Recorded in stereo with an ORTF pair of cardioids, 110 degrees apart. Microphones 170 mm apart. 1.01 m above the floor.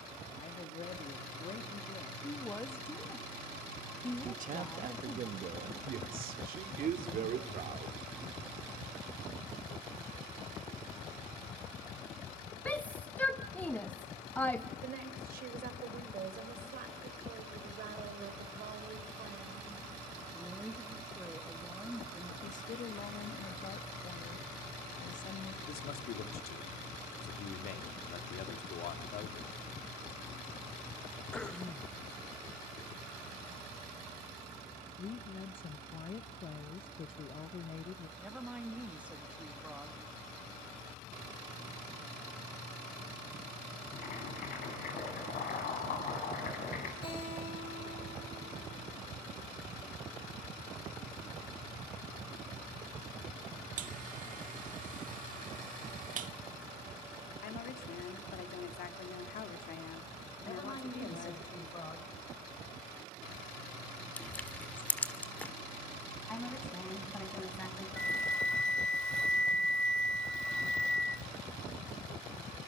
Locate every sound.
0.3 s a man speaking: 40° left, 1.9 m
2.2 s a woman speaking: 15° left, 1.3 m
4.2 s a man speaking: 55° right, 1.2 m
5.8 s a man speaking: 60° right, 2 m
12.7 s a shout: 10° left, 0.9 m
14.8 s a woman speaking: 65° right, 4 m
20.3 s a woman speaking: 5° right, 1.4 m
22.4 s a woman speaking: 50° left, 1.2 m
25.7 s a man speaking: 65° left, 2 m
31.3 s throat clearing: 5° left, 0.5 m
35.0 s a woman speaking: 35° left, 0.6 m
38.2 s a woman speaking: 10° right, 1.8 m
43.9 s boiling: 60° left, 7 m
47.0 s a guitar: 30° left, 7 m
53.8 s a buzzer: 50° right, 1.6 m
57.4 s a woman speaking: 65° left, 1.9 m
60.4 s a woman speaking: 25° left, 4 m
64.2 s crushing: 10° left, 1.8 m
66.3 s a woman speaking: 10° left, 8 m
68.0 s a flute: 5° left, 0.8 m